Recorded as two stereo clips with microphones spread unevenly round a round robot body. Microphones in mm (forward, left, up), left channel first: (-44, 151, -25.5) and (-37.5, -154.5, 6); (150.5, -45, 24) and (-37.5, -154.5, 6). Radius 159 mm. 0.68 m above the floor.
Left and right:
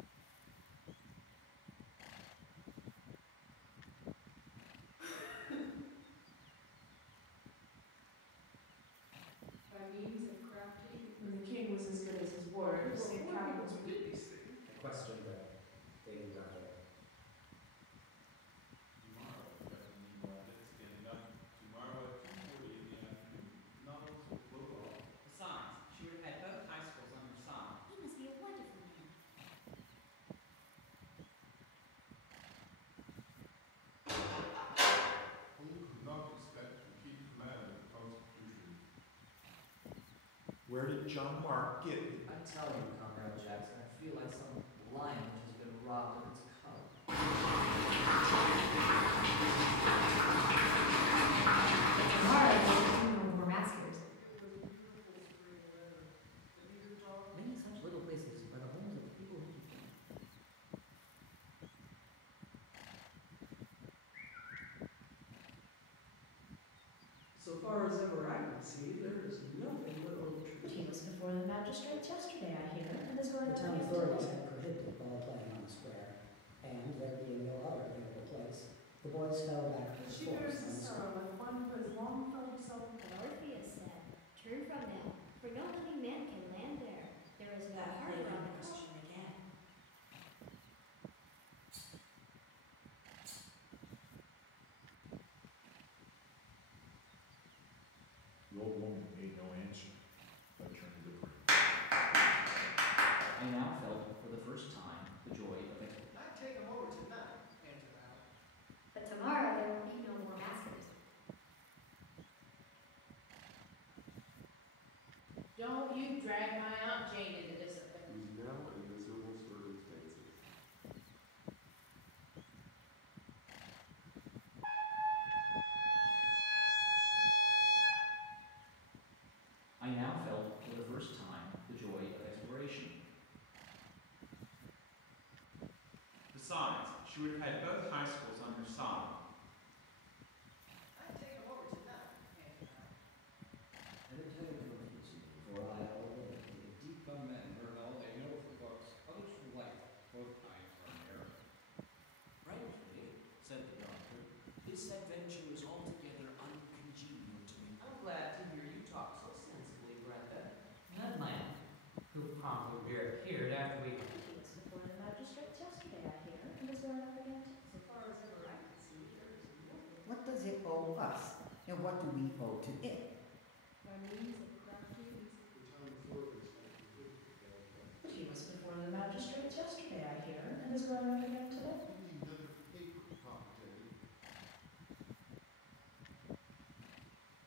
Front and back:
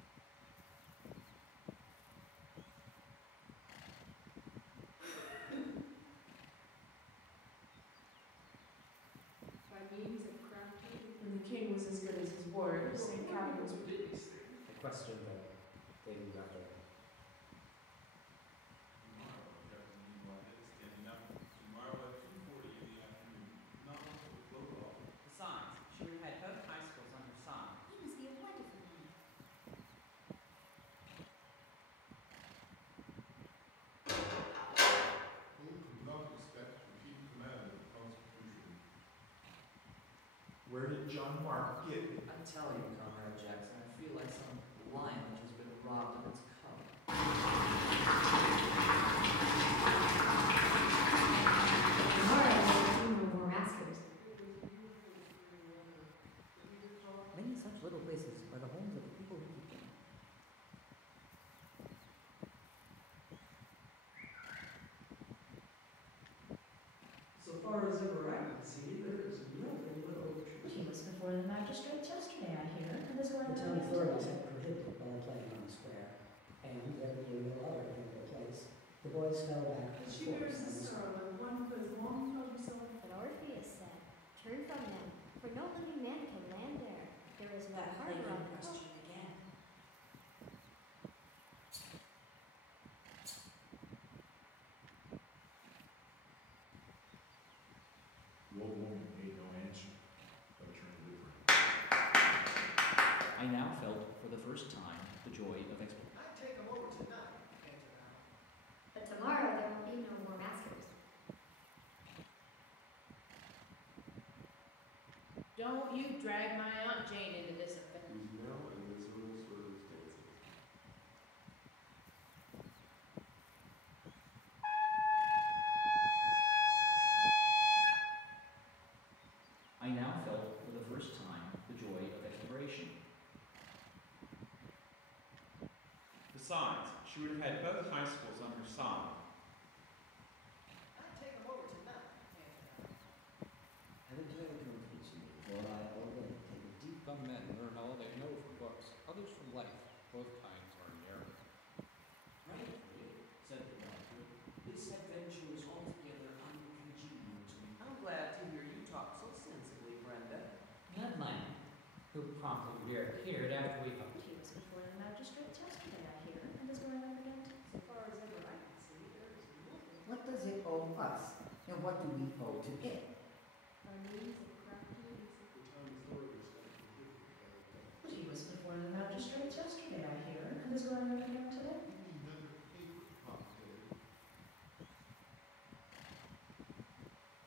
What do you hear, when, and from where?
5.0 s laughter: 95° left, 1.6 m
9.7 s a woman speaking: 65° right, 1.7 m
11.2 s a woman speaking: 45° right, 1.2 m
12.8 s a woman speaking: 150° right, 0.8 m
14.7 s a man speaking: 20° right, 0.7 m
19.0 s a man speaking: 35° left, 1.1 m
25.2 s a woman speaking: 105° right, 0.8 m
27.9 s a woman speaking: 55° left, 0.5 m
34.1 s a sliding door: 15° right, 1.2 m
35.6 s a man speaking: 120° right, 1.6 m
40.7 s a man speaking: 145° left, 0.7 m
42.3 s a man speaking: 90° right, 1.7 m
47.1 s boiling: 25° right, 0.9 m
52.0 s a woman speaking: 110° left, 1.9 m
54.2 s a woman speaking: 100° left, 1.1 m
57.3 s a man speaking: 90° right, 0.5 m
64.1 s a bird: 90° left, 1.9 m
67.3 s a woman speaking: 110° left, 1.7 m
70.6 s a woman speaking: 120° left, 1.1 m
73.4 s a man speaking: 125° left, 0.9 m
80.0 s a woman speaking: 110° right, 2.0 m
83.0 s a woman speaking: 120° right, 0.5 m
87.7 s a woman speaking: 40° right, 1.8 m
91.7 s a rattle: 75° right, 2.0 m
98.5 s a man speaking: 150° left, 0.8 m
101.5 s a clap: 60° right, 0.8 m
103.4 s a man speaking: 5° right, 0.6 m
106.1 s a man speaking: 50° left, 1.1 m
109.0 s a woman speaking: 40° left, 1.0 m
115.6 s a woman speaking: 15° right, 0.8 m
118.1 s a man speaking: 170° right, 0.6 m
124.6 s a trumpet: 30° right, 0.6 m
129.8 s a man speaking: 100° right, 1.1 m
136.3 s a woman speaking: 115° right, 0.8 m
140.9 s a man speaking: 30° right, 1.2 m
144.1 s a man speaking: 5° right, 0.7 m
147.1 s a man speaking: 30° right, 0.6 m
152.4 s a man speaking: 100° left, 0.9 m
157.8 s a woman speaking: 75° right, 1.0 m
160.9 s a man speaking: 95° right, 0.9 m
164.1 s a woman speaking: 15° left, 0.7 m
167.6 s a woman speaking: 80° right, 1.4 m
170.1 s a man speaking: 85° left, 0.6 m
173.8 s a woman speaking: 100° left, 0.5 m
175.5 s a man speaking: 20° right, 1.2 m
178.0 s a woman speaking: 145° right, 1.4 m
181.8 s a man speaking: 135° left, 0.7 m